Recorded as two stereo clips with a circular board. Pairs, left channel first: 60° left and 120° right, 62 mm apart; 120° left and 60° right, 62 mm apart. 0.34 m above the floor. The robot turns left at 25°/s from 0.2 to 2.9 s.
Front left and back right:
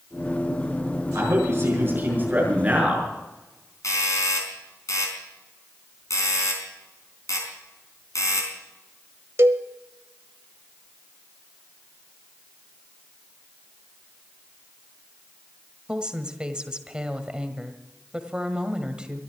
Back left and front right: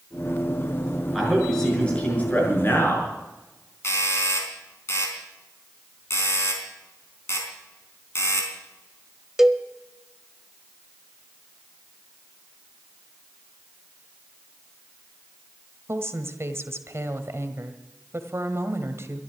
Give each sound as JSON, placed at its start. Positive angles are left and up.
{"t": 1.1, "sound": "a man speaking", "azimuth_deg": -150, "distance_m": 6.0}
{"t": 3.8, "sound": "a doorbell", "azimuth_deg": 80, "distance_m": 4.0}
{"t": 9.4, "sound": "a cowbell", "azimuth_deg": -140, "distance_m": 0.9}
{"t": 15.9, "sound": "a woman speaking", "azimuth_deg": -50, "distance_m": 1.7}